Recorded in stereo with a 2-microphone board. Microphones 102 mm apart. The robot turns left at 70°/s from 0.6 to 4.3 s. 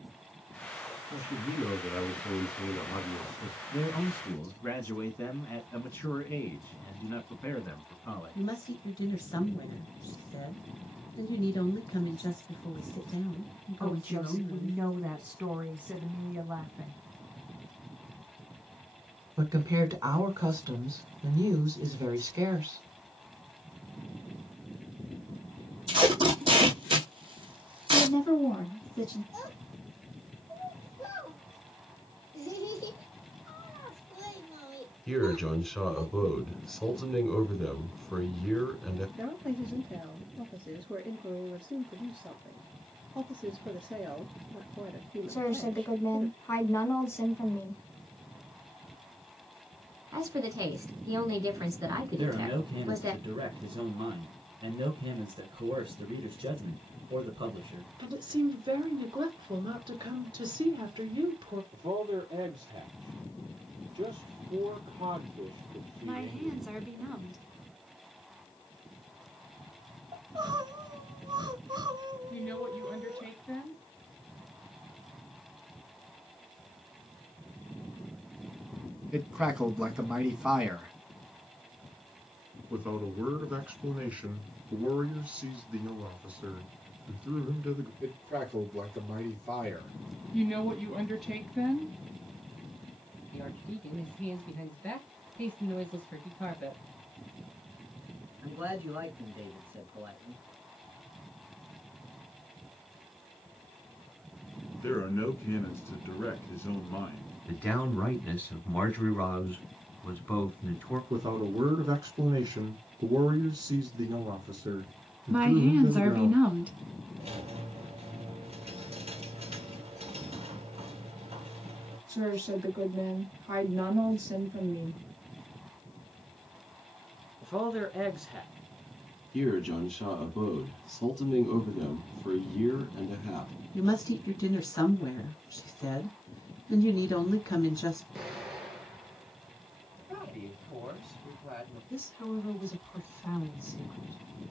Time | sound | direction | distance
1.1 | a man speaking | 130° right | 1.9 m
3.7 | a man speaking | 30° left (ahead or behind) | 1.2 m
8.3 | a woman speaking | 40° left (ahead or behind) | 2.5 m
13.8 | a woman speaking | 15° right (ahead or behind) | 1.1 m
19.4 | a woman speaking | 30° right (ahead or behind) | 1.9 m
25.9 | tape being pulled | 50° right (ahead or behind) | 1.7 m
27.9 | a woman speaking | 40° left (ahead or behind) | 2 m
29.3 | a child speaking | 35° left (ahead or behind) | 2.5 m
35.1 | a man speaking | 5° left (ahead or behind) | 1.3 m
39.2 | a woman speaking | 5° right (ahead or behind) | 2.5 m
45.3 | a woman speaking | 25° left (ahead or behind) | 1.1 m
50.1 | a woman speaking | 30° right (ahead or behind) | 2 m
52.1 | a man speaking | 45° right (ahead or behind) | 1.6 m
58.0 | a woman speaking | 45° right (ahead or behind) | 2 m
61.7 | a man speaking | 40° right (ahead or behind) | 2 m
66.0 | a woman speaking | centre (ahead or behind) | 1.2 m
70.1 | crying | 40° right (ahead or behind) | 0.8 m
72.3 | a woman speaking | 10° left (ahead or behind) | 2 m
79.1 | a man speaking | 10° right (ahead or behind) | 1.0 m
82.7 | a man speaking | 10° right (ahead or behind) | 2.0 m
88.0 | a man speaking | centre (ahead or behind) | 3 m
90.3 | a woman speaking | centre (ahead or behind) | 3 m
93.3 | a man speaking | 15° left (ahead or behind) | 3 m
98.4 | a man speaking | 20° right (ahead or behind) | 2 m
104.8 | a man speaking | 25° left (ahead or behind) | 1.8 m
107.5 | a man speaking | 15° left (ahead or behind) | 1.4 m
111.1 | a man speaking | 35° right (ahead or behind) | 1.4 m
115.3 | a woman speaking | 15° right (ahead or behind) | 1.5 m
117.2 | a squeak | 70° right (ahead or behind) | 1.5 m
122.1 | a woman speaking | 30° right (ahead or behind) | 3 m
127.4 | a man speaking | 5° right (ahead or behind) | 1.6 m
129.3 | a man speaking | 5° left (ahead or behind) | 3.5 m
133.7 | a woman speaking | 35° left (ahead or behind) | 1.9 m
138.2 | an explosion | 5° right (ahead or behind) | 2.0 m
140.1 | a woman speaking | centre (ahead or behind) | 3.5 m
141.9 | a woman speaking | 20° left (ahead or behind) | 1.3 m